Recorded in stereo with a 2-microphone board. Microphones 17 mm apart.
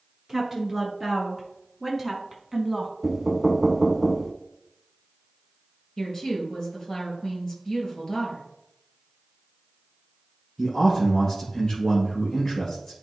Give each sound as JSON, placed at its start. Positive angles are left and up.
{"t": 0.3, "sound": "a woman speaking", "side_deg": 0, "distance_m": 2.5}
{"t": 3.0, "sound": "knocking", "side_deg": -10, "distance_m": 0.9}
{"t": 6.0, "sound": "a woman speaking", "side_deg": 35, "distance_m": 3.0}
{"t": 10.6, "sound": "a man speaking", "side_deg": 40, "distance_m": 2.5}